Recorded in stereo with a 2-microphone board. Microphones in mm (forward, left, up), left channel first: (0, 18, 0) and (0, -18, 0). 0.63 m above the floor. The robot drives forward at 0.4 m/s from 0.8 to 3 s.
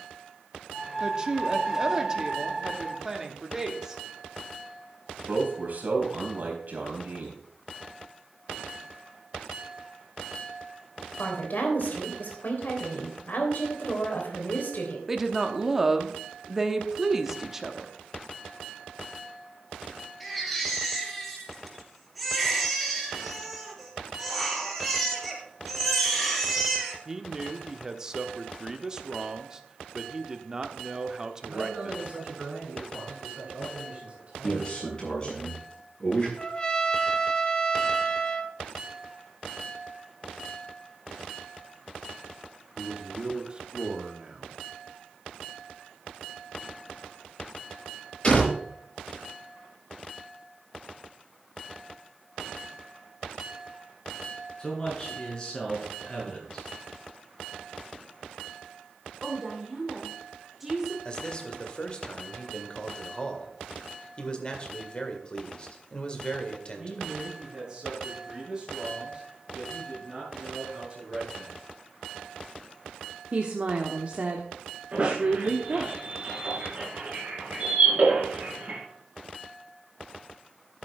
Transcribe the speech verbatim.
The two at the other table had been planning for days. Both were so unlike John Dean. Farther down the street was quaint Irene, lounging at the door of her new studio. They did not love, they pleased each other. He knew he had suffered grievous wrongs, but he did not know how to right them. Yes, Sir Tarzan. Oh, he was a real explorer now. So much is self-evident. Oh, Diana, do you see? As this was the first time he'd been called to the hall, he was naturally very pleased and was very attentive. He knew he had suffered grievous wrongs, yet he did not know how to right them. He smiled and said, "Shrewdly done."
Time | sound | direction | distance
1.0 | a woman speaking | 25° right (ahead or behind) | 1.1 m
5.3 | a man speaking | 50° right (ahead or behind) | 4 m
11.2 | a woman speaking | 60° left (ahead or behind) | 3.5 m
15.1 | a woman speaking | 10° right (ahead or behind) | 1.1 m
20.2 | a baby crying | 5° left (ahead or behind) | 3.5 m
27.1 | a man speaking | 20° right (ahead or behind) | 1.0 m
31.5 | a man speaking | 35° right (ahead or behind) | 6.5 m
34.4 | a man speaking | 25° left (ahead or behind) | 7 m
36.4 | a trumpet | 20° left (ahead or behind) | 1.1 m
42.8 | a man speaking | 30° right (ahead or behind) | 1.5 m
48.2 | a door slam | 30° left (ahead or behind) | 7.5 m
54.6 | a man speaking | 20° left (ahead or behind) | 6.5 m
59.2 | a woman speaking | 5° right (ahead or behind) | 2.5 m
61.0 | a man speaking | 30° left (ahead or behind) | 2.0 m
66.8 | a man speaking | 15° right (ahead or behind) | 7 m
73.3 | a woman speaking | 45° right (ahead or behind) | 1.1 m
74.9 | a squeak | 40° right (ahead or behind) | 5 m